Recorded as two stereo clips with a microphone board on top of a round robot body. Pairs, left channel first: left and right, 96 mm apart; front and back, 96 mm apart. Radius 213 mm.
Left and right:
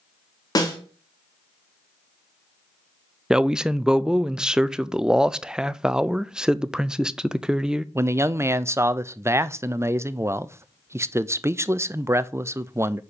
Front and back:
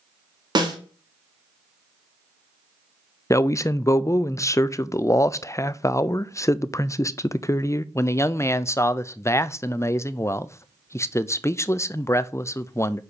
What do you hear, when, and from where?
0.6 s a snare drum: 140° left, 1.6 m
3.3 s a man speaking: 10° right, 0.6 m
8.0 s a man speaking: 40° right, 0.6 m